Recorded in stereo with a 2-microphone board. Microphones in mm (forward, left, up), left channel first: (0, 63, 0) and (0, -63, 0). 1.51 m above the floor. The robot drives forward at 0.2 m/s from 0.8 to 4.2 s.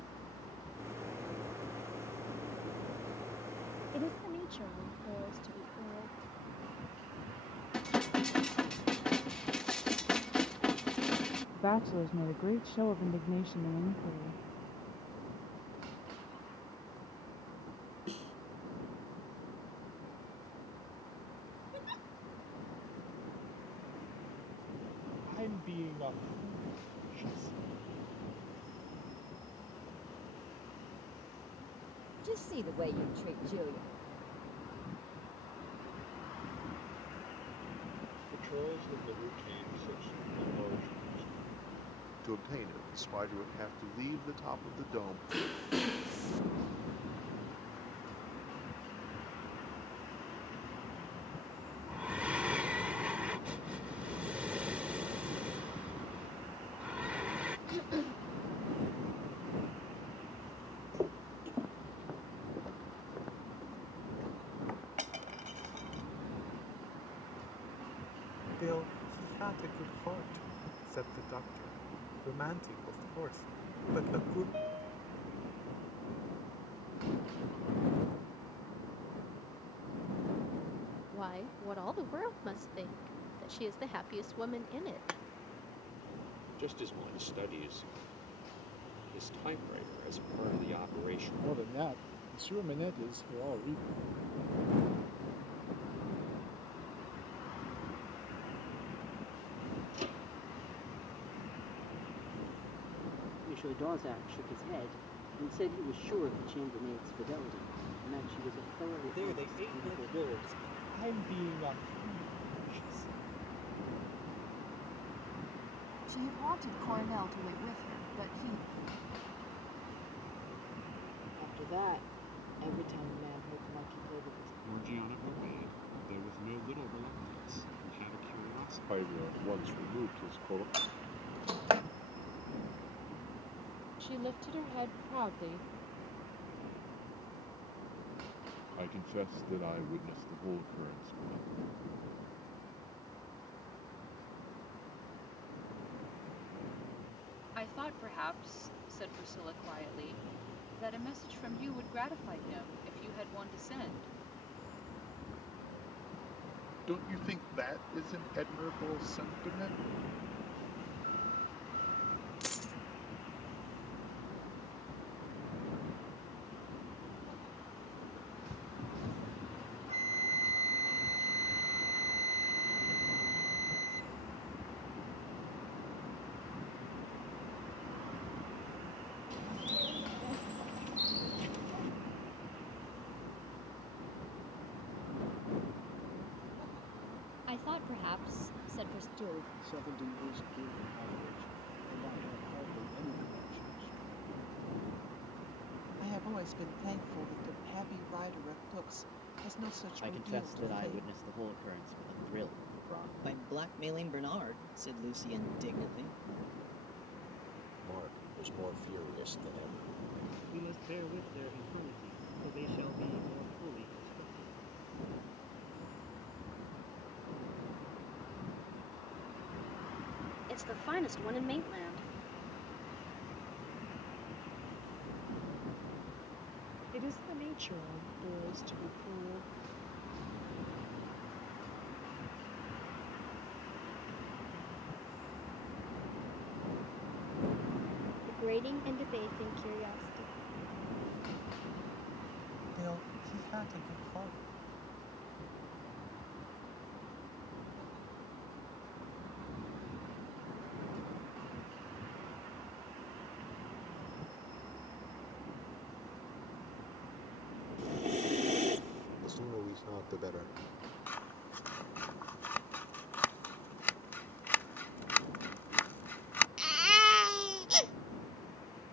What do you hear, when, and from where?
3.9 s a woman speaking: 10° left (ahead or behind)
7.7 s dishes clattering: 5° left (ahead or behind)
11.6 s a woman speaking: 40° left (ahead or behind)
18.1 s a snare drum: 60° right (ahead or behind)
21.7 s a giggle: 80° right
25.3 s a man speaking: 75° right (ahead or behind)
32.2 s a woman speaking: 45° right (ahead or behind)
38.3 s a man speaking: 90° right
42.2 s a man speaking: 30° right (ahead or behind)
45.3 s throat clearing: centre (ahead or behind)
51.9 s breathing: 10° right (ahead or behind)
57.7 s throat clearing: 35° right (ahead or behind)
60.9 s footsteps: 25° right (ahead or behind); by 64.9 s 5° left (ahead or behind)
65.0 s breaking glass: 80° right
68.6 s a man speaking: 20° left (ahead or behind)
74.5 s a piano: 65° right (ahead or behind)
81.1 s a woman speaking: 5° right (ahead or behind)
85.1 s chopping: 10° right (ahead or behind)
86.6 s a man speaking: 80° right
91.4 s a man speaking: 45° right (ahead or behind)
99.9 s a microwave: 85° right
103.5 s a woman speaking: 5° right (ahead or behind)
109.2 s a man speaking: 60° right (ahead or behind)
110.9 s a man speaking: 65° right (ahead or behind)
116.1 s a woman speaking: 25° right (ahead or behind)
121.4 s a woman speaking: 85° right
124.6 s a man speaking: 90° right
128.9 s a man speaking: 65° right (ahead or behind)
130.7 s a door slam: 50° right (ahead or behind)
134.0 s a woman speaking: 50° right (ahead or behind)
138.8 s a man speaking: 90° right
147.6 s a woman speaking: 5° left (ahead or behind)
156.9 s a man speaking: 5° right (ahead or behind)
161.0 s a siren: 80° right; by 162.3 s 75° right (ahead or behind)
162.4 s a dropped coin: 5° left (ahead or behind)
168.5 s footsteps: 65° right (ahead or behind)
169.9 s a flute: 60° right (ahead or behind)
179.3 s a bird: 80° right
187.5 s a woman speaking: 55° right (ahead or behind)
189.2 s a man speaking: 45° right (ahead or behind)
196.0 s a woman speaking: 50° right (ahead or behind)
200.0 s a man speaking: 70° right (ahead or behind)
203.2 s a man speaking: 70° right (ahead or behind)
207.8 s a man speaking: 50° right (ahead or behind)
210.5 s a man speaking: 85° right
220.5 s a woman speaking: 5° left (ahead or behind)
226.9 s a woman speaking: 75° right (ahead or behind)
238.3 s a woman speaking: 65° right (ahead or behind)
242.8 s a man speaking: 30° right (ahead or behind)
257.8 s breathing: 85° right
259.2 s a man speaking: 35° right (ahead or behind)
261.1 s scissors: 15° left (ahead or behind)
266.6 s a baby crying: 5° right (ahead or behind)